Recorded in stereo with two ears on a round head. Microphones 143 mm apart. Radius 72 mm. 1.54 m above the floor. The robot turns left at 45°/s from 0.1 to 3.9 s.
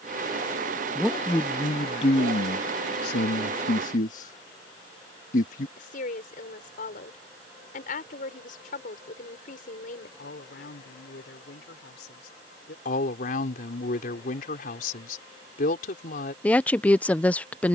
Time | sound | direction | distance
0.9 | a man speaking | 5° right (ahead or behind) | ?
5.8 | a woman speaking | 55° left (ahead or behind) | ?
10.2 | a woman speaking | 75° left (ahead or behind) | ?
12.8 | a woman speaking | 55° left (ahead or behind) | ?
16.4 | a woman speaking | 10° left (ahead or behind) | ?